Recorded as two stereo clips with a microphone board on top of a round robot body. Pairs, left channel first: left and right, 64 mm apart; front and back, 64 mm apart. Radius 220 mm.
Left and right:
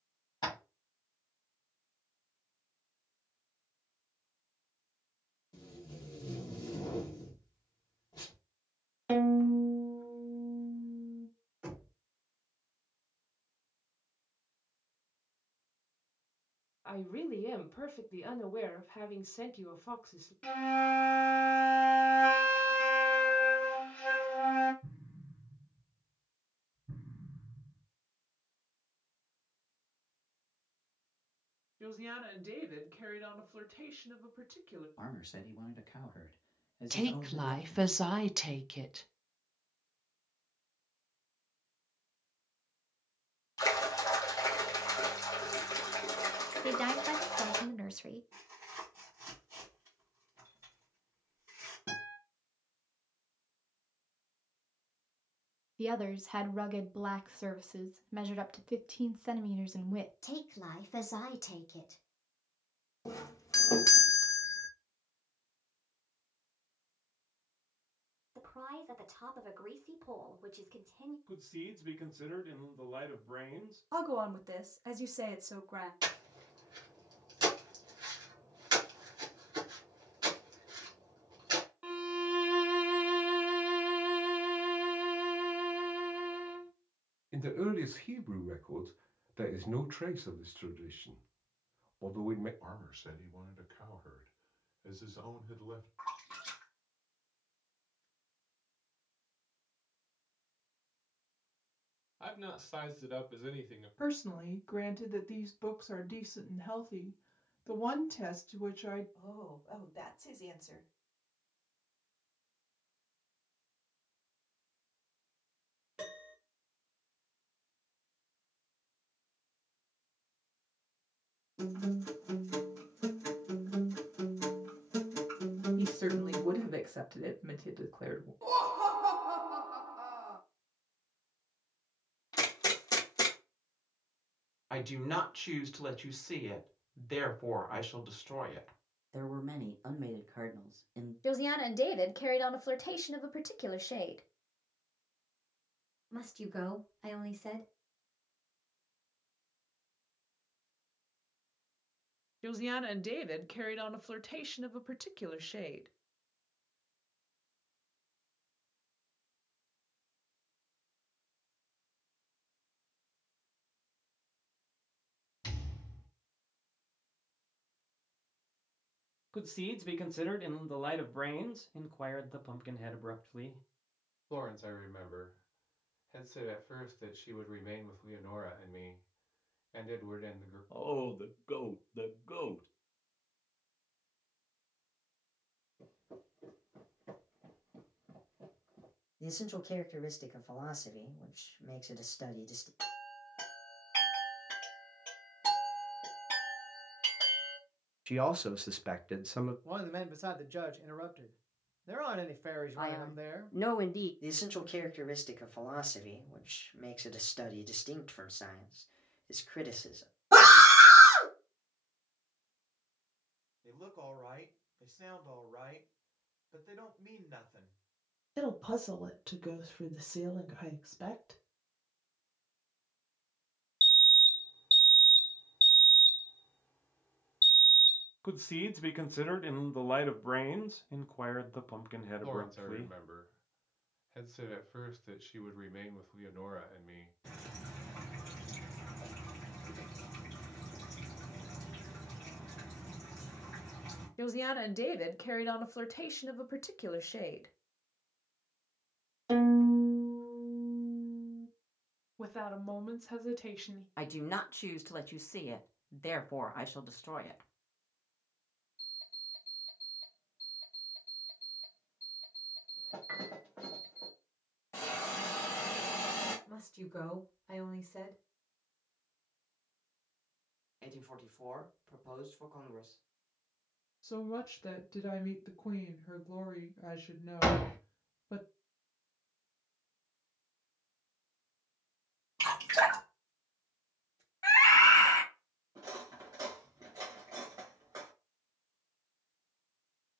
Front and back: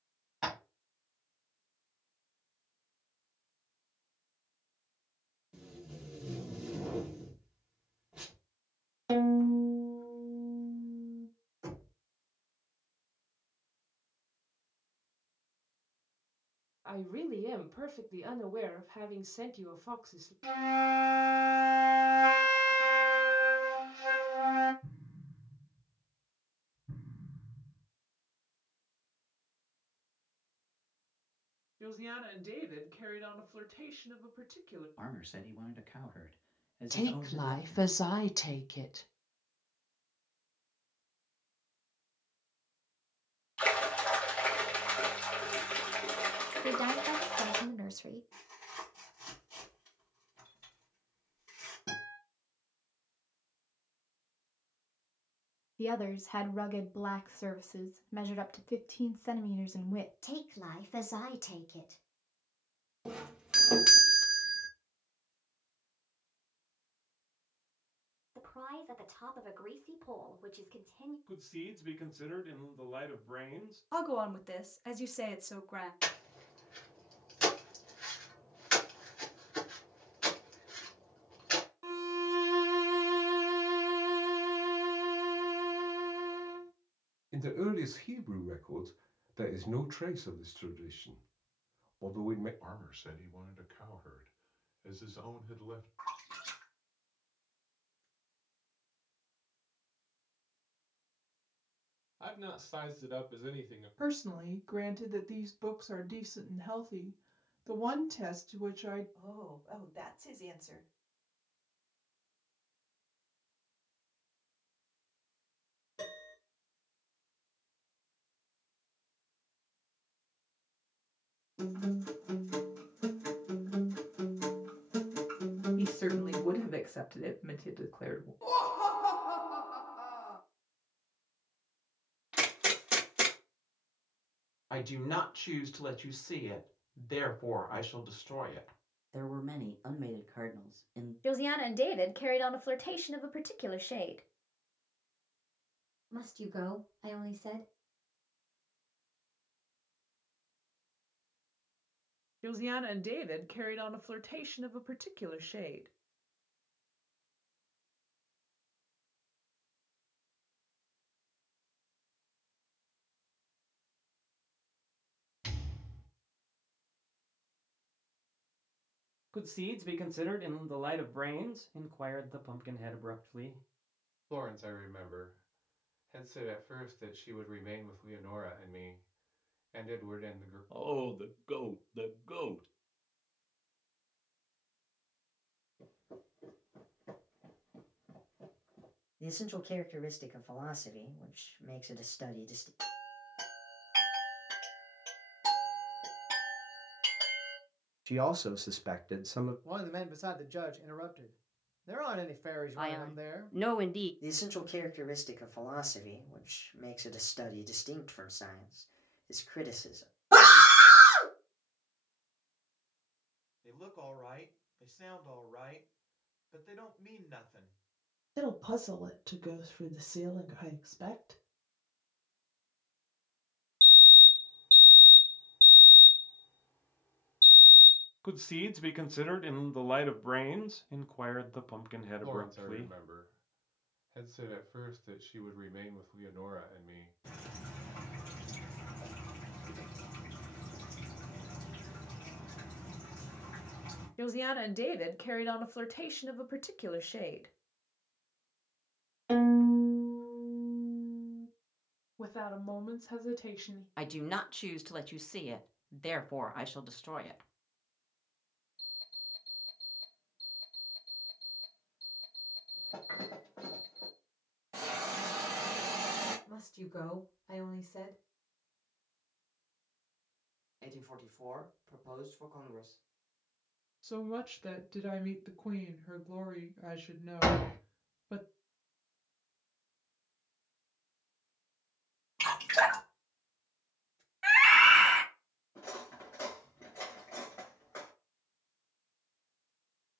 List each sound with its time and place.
0.4 s tapping: 95° left, 0.5 m
5.5 s tape being pulled: 105° left, 0.8 m
9.1 s a violin: 155° right, 0.8 m
11.6 s knocking: 155° right, 1.2 m
16.9 s a woman speaking: 145° left, 1.0 m
20.4 s a flute: 165° left, 0.8 m
24.8 s an explosion: 105° right, 1.6 m
31.8 s a woman speaking: 145° right, 1.1 m
35.0 s a man speaking: 65° left, 1.0 m
36.9 s a woman speaking: 5° right, 0.6 m
43.6 s a splash: 70° left, 0.7 m
46.6 s a woman speaking: 165° right, 0.6 m
48.3 s tearing paper: 50° right, 0.7 m
51.9 s a guitar: 150° right, 0.8 m
55.8 s a woman speaking: 25° right, 0.8 m
60.2 s a woman speaking: 50° left, 0.6 m
63.0 s a doorbell: 105° left, 0.7 m
68.3 s a woman speaking: 125° right, 1.5 m
71.3 s a man speaking: 90° right, 1.6 m
73.9 s a woman speaking: 85° right, 0.9 m
76.0 s breathing: 75° right, 0.8 m
81.8 s a violin: 155° right, 0.5 m
87.3 s a man speaking: 150° right, 0.7 m
92.6 s a man speaking: 100° right, 1.3 m
96.0 s a splash: 10° right, 0.7 m
102.2 s a man speaking: 165° right, 1.3 m
104.0 s a woman speaking: 150° left, 1.0 m
109.2 s a woman speaking: 105° left, 1.2 m
116.0 s a piano: 10° right, 0.8 m
121.6 s a guitar: 130° right, 0.6 m
125.8 s a woman speaking: 70° right, 1.0 m
128.4 s laughter: 45° right, 0.6 m
132.3 s a gunshot: 105° left, 1.0 m
134.7 s a woman speaking: 5° left, 0.8 m
139.1 s a man speaking: 135° right, 0.7 m
141.2 s a woman speaking: 55° left, 0.5 m
146.1 s a woman speaking: 175° right, 0.9 m
152.4 s a woman speaking: straight behind, 0.6 m
165.4 s a thud: 100° left, 1.2 m
169.3 s a man speaking: 160° left, 0.8 m
174.3 s a man speaking: 110° left, 1.0 m
180.7 s a man speaking: 105° left, 0.7 m
185.8 s footsteps: 5° left, 1.4 m; by 188.9 s 85° right, 1.7 m
189.2 s a man speaking: 60° left, 1.0 m
192.8 s a chime: 150° left, 0.9 m
198.1 s a man speaking: 165° right, 0.5 m
199.7 s a man speaking: 140° right, 0.5 m
202.8 s a man speaking: 85° left, 0.5 m
204.2 s a man speaking: 20° left, 1.0 m
210.3 s a scream: 130° right, 1.6 m
213.6 s a man speaking: 80° right, 1.3 m
218.4 s a woman speaking: 170° right, 0.7 m
223.8 s a fire alarm: 35° left, 1.1 m
228.2 s a man speaking: 60° left, 0.7 m
232.2 s a man speaking: straight behind, 0.5 m
237.2 s dripping: 20° left, 1.3 m
244.2 s a woman speaking: 50° left, 0.5 m
249.3 s a violin: 115° right, 1.2 m
252.2 s a woman speaking: straight ahead, 0.9 m
254.0 s a woman speaking: 70° left, 0.7 m
258.8 s an alarm clock: 25° right, 0.5 m
263.1 s a piano: 20° right, 0.5 m
264.7 s a hiss: 140° left, 0.5 m
266.5 s a woman speaking: 15° left, 1.1 m
270.8 s a man speaking: 160° right, 1.5 m
274.0 s a woman speaking: 95° left, 0.7 m
277.4 s a door slam: 45° left, 0.9 m
282.4 s dripping: 75° right, 0.6 m
284.4 s a scream: 90° left, 1.3 m
285.8 s cutlery clinking: 55° right, 0.9 m